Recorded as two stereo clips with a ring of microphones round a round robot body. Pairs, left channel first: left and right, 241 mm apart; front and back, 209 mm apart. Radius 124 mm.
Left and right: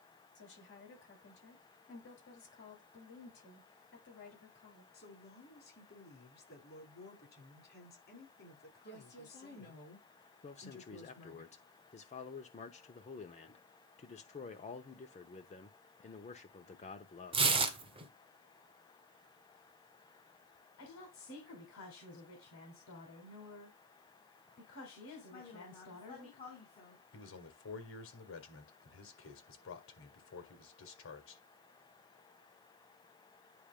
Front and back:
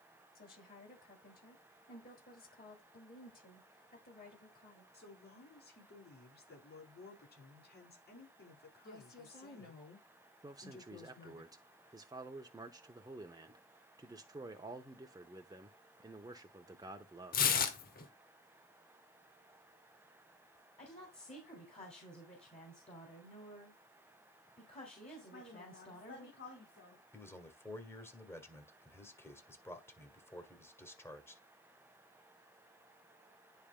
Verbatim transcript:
So she hired a carpenter and built what is called a lean-to at the right of her collar. So long as he believes that Lord Warburton intends anything of the kind, yes, yes, I know. Twelve centuries afterwards, his followers marched to the Holy Land to destroy all who differed with them in the worship of the God of love. I did not seek her because she was a rich man's daughter, nor because she is a rich man's daughter. Let me call you so. He was only four years in the regiment, and his case was brought to me before he was discharged.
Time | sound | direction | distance
0.3 | a woman speaking | 45° left | 7 m
4.9 | a woman speaking | 40° left | 5.5 m
8.8 | a woman speaking | 40° left | 6 m
10.4 | a man speaking | 125° left | 0.9 m
17.3 | tearing paper | 30° right | 1.1 m
20.8 | a woman speaking | 60° left | 3 m
25.3 | a woman speaking | 25° left | 3.5 m
27.1 | a man speaking | 75° left | 2.0 m